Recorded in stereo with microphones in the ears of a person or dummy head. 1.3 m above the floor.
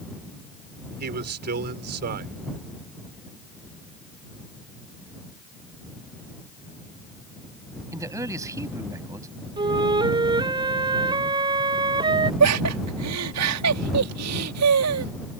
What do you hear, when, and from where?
1.0 s a man speaking: 50° right (ahead or behind)
7.9 s a man speaking: 15° right (ahead or behind)
9.6 s a flute: 20° right (ahead or behind)
12.4 s laughter: 85° right